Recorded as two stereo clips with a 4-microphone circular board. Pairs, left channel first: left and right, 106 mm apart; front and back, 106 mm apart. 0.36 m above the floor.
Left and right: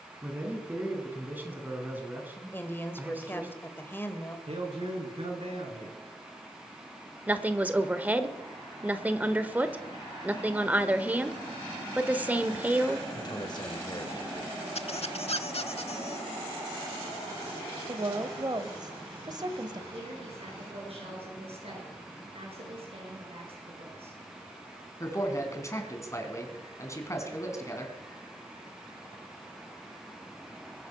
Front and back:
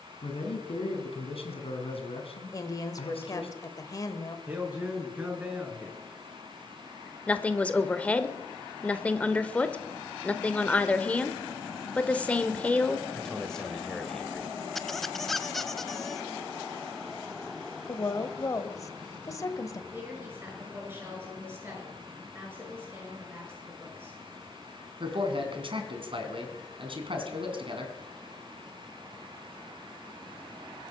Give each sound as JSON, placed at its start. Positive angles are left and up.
{"t": 0.2, "sound": "a man speaking", "azimuth_deg": -20, "distance_m": 3.0}
{"t": 2.5, "sound": "a woman speaking", "azimuth_deg": 35, "distance_m": 1.8}
{"t": 4.5, "sound": "a man speaking", "azimuth_deg": -105, "distance_m": 5.0}
{"t": 7.3, "sound": "a woman speaking", "azimuth_deg": -45, "distance_m": 1.0}
{"t": 13.2, "sound": "a man speaking", "azimuth_deg": 85, "distance_m": 1.4}
{"t": 14.8, "sound": "a squeak", "azimuth_deg": 90, "distance_m": 0.6}
{"t": 17.9, "sound": "a woman speaking", "azimuth_deg": -50, "distance_m": 1.4}
{"t": 19.9, "sound": "a woman speaking", "azimuth_deg": -110, "distance_m": 6.0}
{"t": 25.0, "sound": "a man speaking", "azimuth_deg": 150, "distance_m": 3.0}